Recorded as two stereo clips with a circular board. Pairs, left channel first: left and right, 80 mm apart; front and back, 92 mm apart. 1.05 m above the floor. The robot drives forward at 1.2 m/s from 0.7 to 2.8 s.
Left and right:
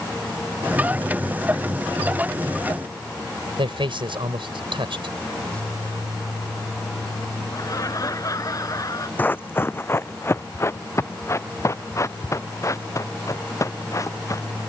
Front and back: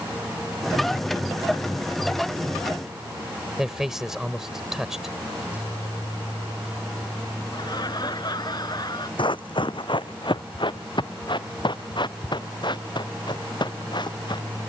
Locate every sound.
3.6 s a man speaking: 95° right
7.5 s laughter: 45° left
9.2 s running footsteps: 25° left; by 14.6 s 40° left